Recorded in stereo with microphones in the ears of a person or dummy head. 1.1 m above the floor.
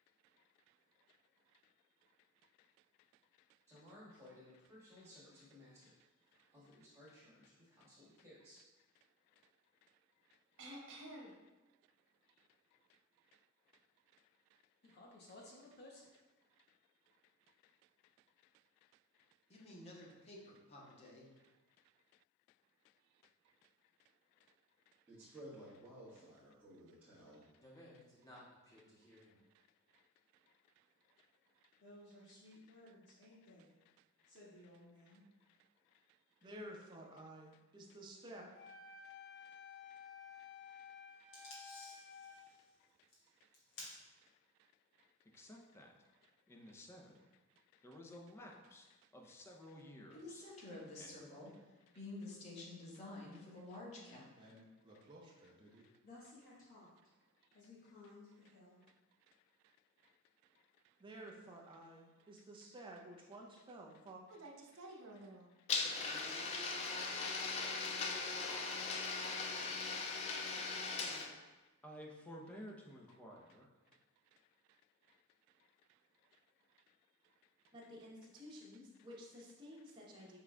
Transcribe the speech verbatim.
Some are employed in the personal service of the master. Others are charged with household cares. You caught me, so let's see the person. Give me another paper, Papa Day. It spread like wildfire over the town. Javert did not appear to hear him. Those are sweet words, ain't they? Said the old man. There, thought I, is the step. Except that, in the seven, there was a lapse of several years. In the center of this circle, being the station designed for the large camp. And La Ploshka, did he? Thus he had talked, as we climbed the hill. There, thought I, is the stag which once fell far. I'd like to study her a little. I forbear to inquire. But the institutions which sustain such ideas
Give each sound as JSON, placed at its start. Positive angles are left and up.
{"t": 3.7, "sound": "a man speaking", "side_deg": -15, "distance_m": 1.7}
{"t": 10.6, "sound": "throat clearing", "side_deg": -65, "distance_m": 1.0}
{"t": 14.8, "sound": "a man speaking", "side_deg": 50, "distance_m": 0.7}
{"t": 19.5, "sound": "a man speaking", "side_deg": 35, "distance_m": 0.8}
{"t": 25.1, "sound": "a man speaking", "side_deg": -10, "distance_m": 1.4}
{"t": 27.6, "sound": "a man speaking", "side_deg": 20, "distance_m": 0.8}
{"t": 31.8, "sound": "a woman speaking", "side_deg": 55, "distance_m": 1.0}
{"t": 36.4, "sound": "a woman speaking", "side_deg": -20, "distance_m": 0.8}
{"t": 38.5, "sound": "a flute", "side_deg": 60, "distance_m": 1.1}
{"t": 41.3, "sound": "tape being pulled", "side_deg": 65, "distance_m": 1.4}
{"t": 45.2, "sound": "a man speaking", "side_deg": 15, "distance_m": 0.6}
{"t": 50.1, "sound": "a woman speaking", "side_deg": 40, "distance_m": 1.5}
{"t": 54.4, "sound": "a man speaking", "side_deg": -20, "distance_m": 0.5}
{"t": 56.0, "sound": "a woman speaking", "side_deg": 40, "distance_m": 1.3}
{"t": 61.0, "sound": "a woman speaking", "side_deg": -25, "distance_m": 0.6}
{"t": 64.3, "sound": "a woman speaking", "side_deg": -85, "distance_m": 0.8}
{"t": 65.7, "sound": "a blender", "side_deg": 40, "distance_m": 0.7}
{"t": 71.8, "sound": "a man speaking", "side_deg": 10, "distance_m": 0.7}
{"t": 77.7, "sound": "a woman speaking", "side_deg": -20, "distance_m": 1.0}